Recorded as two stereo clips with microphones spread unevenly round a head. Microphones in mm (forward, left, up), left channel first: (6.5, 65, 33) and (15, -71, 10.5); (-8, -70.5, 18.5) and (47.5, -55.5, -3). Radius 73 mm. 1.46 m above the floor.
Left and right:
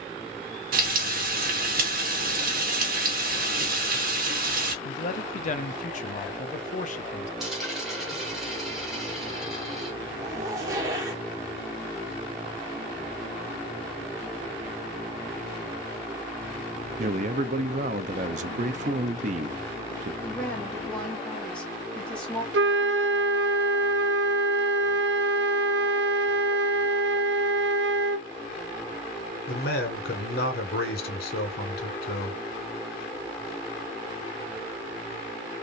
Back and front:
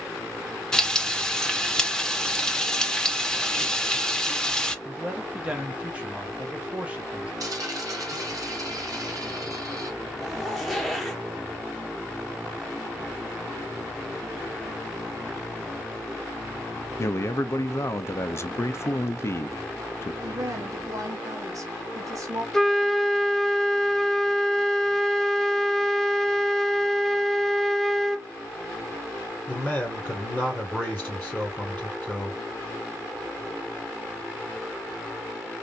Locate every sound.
0.7 s frying: 80° right, 0.9 m
4.8 s a man speaking: 65° left, 0.6 m
7.4 s a dropped coin: 10° left, 1.5 m
10.2 s a zipper: 140° right, 1.1 m
17.0 s a man speaking: 115° right, 0.6 m
20.2 s a woman speaking: 10° left, 1.0 m
22.5 s a flute: 95° right, 0.5 m
29.5 s a man speaking: 110° left, 1.7 m